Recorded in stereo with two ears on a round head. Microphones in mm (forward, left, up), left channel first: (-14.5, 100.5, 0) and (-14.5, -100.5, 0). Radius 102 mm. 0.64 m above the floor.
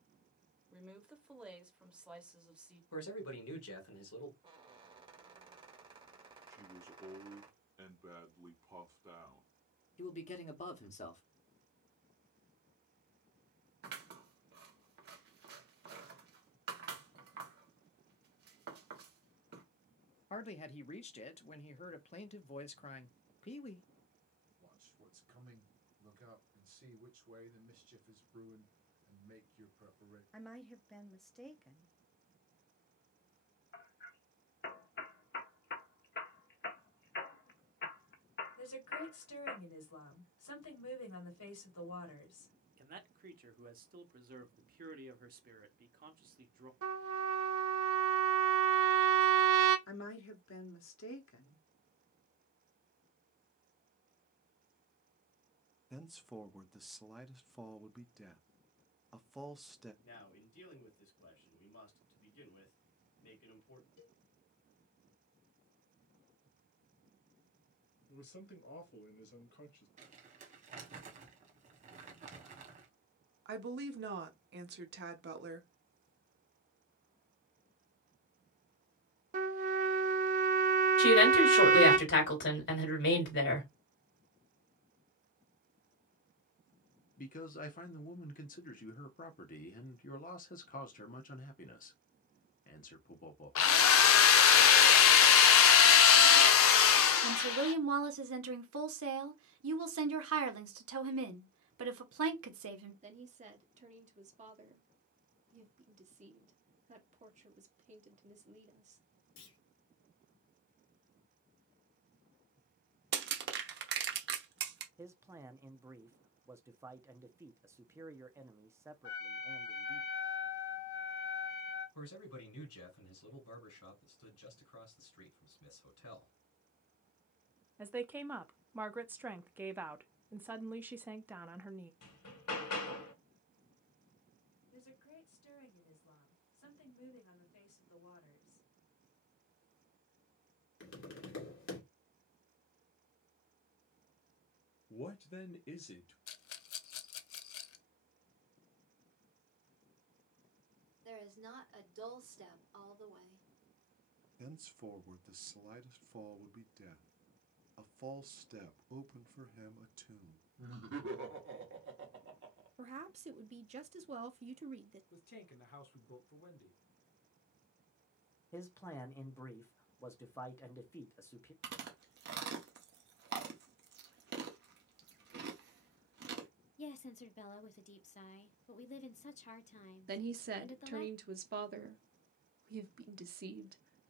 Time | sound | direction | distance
0.7 | a woman speaking | 5° right (ahead or behind) | 1.5 m
2.9 | a man speaking | 70° left (ahead or behind) | 1.8 m
4.4 | a squeak | 25° right (ahead or behind) | 1.0 m
6.5 | a man speaking | 15° right (ahead or behind) | 1.3 m
10.0 | a man speaking | 35° left (ahead or behind) | 1.3 m
13.8 | scissors | 50° right (ahead or behind) | 1.6 m
20.3 | a man speaking | 30° left (ahead or behind) | 0.6 m
24.6 | a man speaking | 40° right (ahead or behind) | 2 m
30.3 | a woman speaking | centre (ahead or behind) | 0.8 m
33.7 | hammering | 50° left (ahead or behind) | 1.2 m
38.6 | a woman speaking | 80° left | 2.5 m
42.8 | a man speaking | 40° right (ahead or behind) | 1.2 m
46.8 | a trumpet | 75° right (ahead or behind) | 1.6 m
49.9 | a woman speaking | 60° left (ahead or behind) | 1.4 m
55.9 | a man speaking | centre (ahead or behind) | 0.6 m
60.0 | a man speaking | 65° left (ahead or behind) | 3 m
64.0 | a cowbell | 70° left (ahead or behind) | 2 m
68.1 | a man speaking | 50° left (ahead or behind) | 2.5 m
70.0 | crumpling | 35° right (ahead or behind) | 1.9 m
73.5 | a woman speaking | 50° right (ahead or behind) | 1.2 m
79.3 | a trumpet | 35° right (ahead or behind) | 0.7 m
81.0 | a woman speaking | 55° left (ahead or behind) | 3 m
87.2 | a man speaking | 40° left (ahead or behind) | 0.9 m
93.5 | a drill | 65° left (ahead or behind) | 0.8 m
97.2 | a woman speaking | 65° right (ahead or behind) | 1.4 m
103.0 | a woman speaking | 35° right (ahead or behind) | 1.5 m
109.4 | a clunk | 70° left (ahead or behind) | 1.7 m
113.1 | crushing | 50° right (ahead or behind) | 1.1 m
115.0 | a man speaking | 10° right (ahead or behind) | 0.7 m
119.0 | a trumpet | 65° left (ahead or behind) | 2.5 m
122.0 | a man speaking | 70° left (ahead or behind) | 3 m
127.8 | a woman speaking | 10° right (ahead or behind) | 0.5 m
132.0 | hammering | 85° left | 1.7 m
134.7 | a woman speaking | 75° left (ahead or behind) | 2.5 m
140.8 | tapping | 60° left (ahead or behind) | 2 m
144.9 | a man speaking | 30° left (ahead or behind) | 0.6 m
146.3 | a rattle | 65° left (ahead or behind) | 0.6 m
151.0 | a woman speaking | 60° right (ahead or behind) | 2.5 m
154.4 | a man speaking | 40° right (ahead or behind) | 0.9 m
160.6 | laughter | 55° right (ahead or behind) | 1.8 m
162.8 | a woman speaking | 30° right (ahead or behind) | 0.6 m
165.1 | a man speaking | 45° left (ahead or behind) | 1.5 m
168.5 | a man speaking | 10° left (ahead or behind) | 1.2 m
171.6 | chewing | 50° right (ahead or behind) | 1.1 m
176.8 | a woman speaking | 35° left (ahead or behind) | 0.7 m
180.1 | a woman speaking | 45° right (ahead or behind) | 1.0 m